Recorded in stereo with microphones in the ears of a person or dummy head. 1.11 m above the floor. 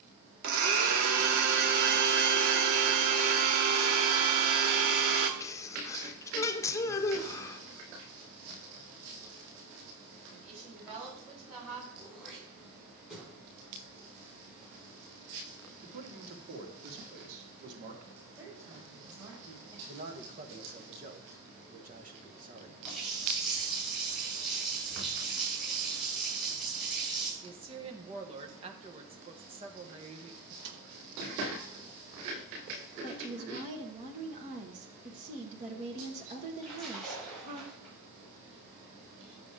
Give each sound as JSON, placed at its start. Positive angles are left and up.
{"t": 0.4, "sound": "a blender", "side_deg": -50, "distance_m": 1.0}
{"t": 5.4, "sound": "a sneeze", "side_deg": 20, "distance_m": 0.9}
{"t": 10.3, "sound": "a woman speaking", "side_deg": -10, "distance_m": 6.5}
{"t": 11.9, "sound": "throat clearing", "side_deg": 0, "distance_m": 7.0}
{"t": 15.8, "sound": "a man speaking", "side_deg": -65, "distance_m": 2.0}
{"t": 18.2, "sound": "a woman speaking", "side_deg": -15, "distance_m": 5.0}
{"t": 19.9, "sound": "a man speaking", "side_deg": -40, "distance_m": 1.3}
{"t": 22.9, "sound": "a running tap", "side_deg": 0, "distance_m": 6.5}
{"t": 27.4, "sound": "a woman speaking", "side_deg": -25, "distance_m": 1.2}
{"t": 30.6, "sound": "a snare drum", "side_deg": -75, "distance_m": 1.3}
{"t": 33.0, "sound": "a woman speaking", "side_deg": -40, "distance_m": 1.2}
{"t": 36.6, "sound": "a splash", "side_deg": 0, "distance_m": 6.0}